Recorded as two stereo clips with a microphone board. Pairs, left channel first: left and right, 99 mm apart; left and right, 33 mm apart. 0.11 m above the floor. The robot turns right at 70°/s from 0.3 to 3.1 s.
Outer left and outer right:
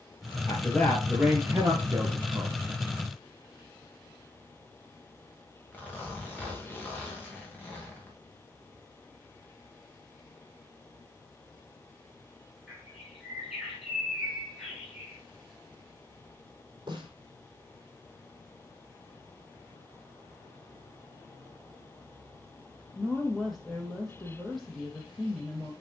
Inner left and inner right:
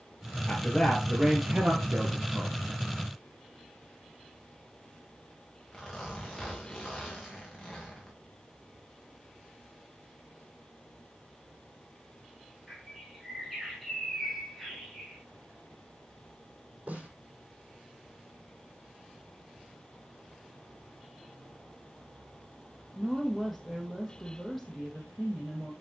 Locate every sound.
0.5 s a man speaking: 140° left, 1.9 m; by 2.5 s 75° right, 1.9 m
5.7 s a zipper: 20° left (ahead or behind), 5 m
12.7 s a bird: 5° left (ahead or behind), 4 m
16.9 s a snare drum: 50° right (ahead or behind), 5 m
22.9 s a woman speaking: centre (ahead or behind), 3.5 m